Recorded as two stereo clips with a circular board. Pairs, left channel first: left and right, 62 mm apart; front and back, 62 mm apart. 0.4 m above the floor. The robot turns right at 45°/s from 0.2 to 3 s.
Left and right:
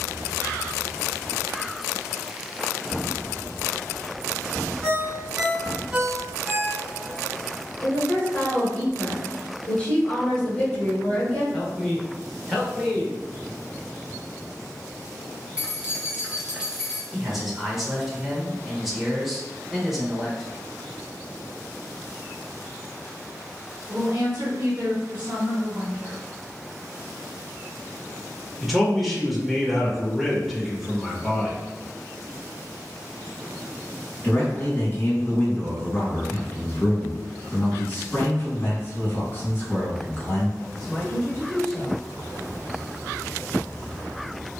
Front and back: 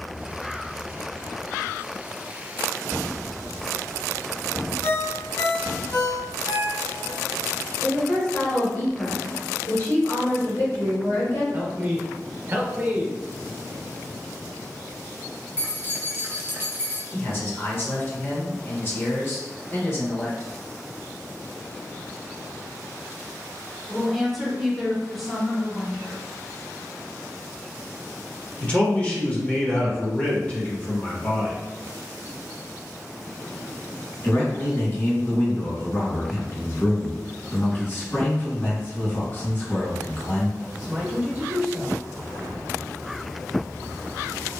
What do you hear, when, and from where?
4.8 s a ringtone: 10° right, 1.2 m
7.8 s a woman speaking: 25° left, 1.5 m
11.5 s a man speaking: 175° left, 0.9 m
15.6 s keys jangling: 160° right, 0.6 m
17.1 s a man speaking: 5° right, 1.0 m
23.9 s a woman speaking: 95° right, 0.9 m
28.6 s a man speaking: straight ahead, 0.9 m
34.2 s a man speaking: 40° left, 1.7 m
40.6 s a woman speaking: 145° left, 1.1 m